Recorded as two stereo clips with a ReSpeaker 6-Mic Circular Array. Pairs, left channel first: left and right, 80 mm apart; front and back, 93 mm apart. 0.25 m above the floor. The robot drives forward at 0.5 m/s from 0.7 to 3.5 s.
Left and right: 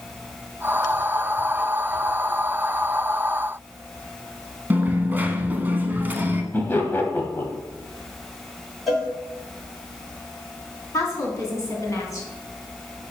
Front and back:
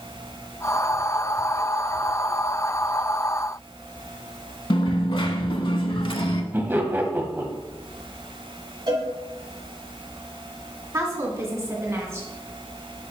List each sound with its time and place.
4.7 s a dropped coin: 20° right, 0.7 m
6.5 s laughter: 130° left, 1.2 m
8.9 s a cowbell: straight behind, 2.5 m
10.9 s a woman speaking: 130° left, 2 m